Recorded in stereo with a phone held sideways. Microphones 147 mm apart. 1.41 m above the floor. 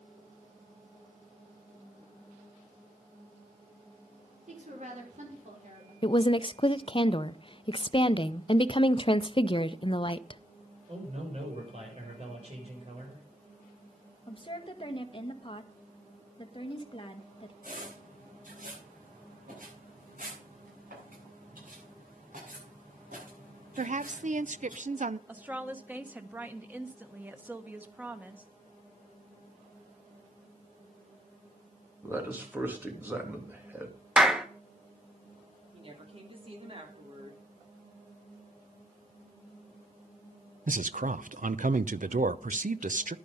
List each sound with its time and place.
4.5 s a woman speaking: 55° right (ahead or behind), 5.5 m
6.0 s a woman speaking: 35° left (ahead or behind), 0.5 m
10.9 s a man speaking: 45° right (ahead or behind), 6.5 m
14.3 s a woman speaking: 35° left (ahead or behind), 1.6 m
17.6 s a squeak: 70° right (ahead or behind), 8.5 m
23.8 s a woman speaking: 60° right (ahead or behind), 0.5 m
25.3 s a woman speaking: 10° right (ahead or behind), 1.1 m
32.0 s a man speaking: 15° right (ahead or behind), 3 m
34.2 s a clap: 5° right (ahead or behind), 1.0 m
35.7 s a woman speaking: 40° right (ahead or behind), 3 m
40.7 s a man speaking: 65° right (ahead or behind), 0.6 m